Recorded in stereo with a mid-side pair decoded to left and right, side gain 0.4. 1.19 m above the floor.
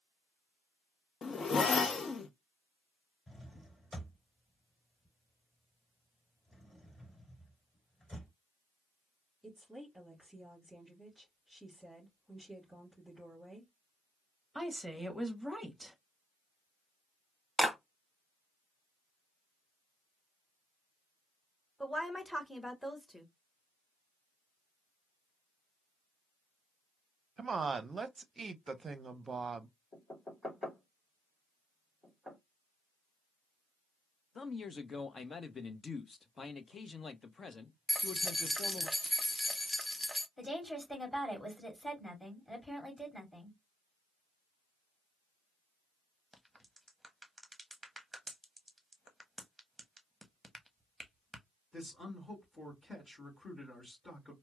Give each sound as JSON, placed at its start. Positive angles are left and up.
{"t": 1.2, "sound": "a zipper", "azimuth_deg": 45, "distance_m": 0.7}
{"t": 3.3, "sound": "a drawer", "azimuth_deg": 20, "distance_m": 3.5}
{"t": 9.4, "sound": "a woman speaking", "azimuth_deg": -10, "distance_m": 2.5}
{"t": 14.6, "sound": "a woman speaking", "azimuth_deg": -10, "distance_m": 1.3}
{"t": 17.6, "sound": "a clap", "azimuth_deg": 0, "distance_m": 2.0}
{"t": 21.8, "sound": "a woman speaking", "azimuth_deg": 0, "distance_m": 1.2}
{"t": 27.4, "sound": "a woman speaking", "azimuth_deg": -40, "distance_m": 0.7}
{"t": 29.9, "sound": "knocking", "azimuth_deg": 5, "distance_m": 3.0}
{"t": 34.4, "sound": "a man speaking", "azimuth_deg": 40, "distance_m": 0.7}
{"t": 37.9, "sound": "keys jangling", "azimuth_deg": 0, "distance_m": 0.5}
{"t": 40.4, "sound": "a woman speaking", "azimuth_deg": 5, "distance_m": 2.5}
{"t": 46.3, "sound": "a crack", "azimuth_deg": -20, "distance_m": 1.0}
{"t": 51.7, "sound": "a man speaking", "azimuth_deg": 20, "distance_m": 3.0}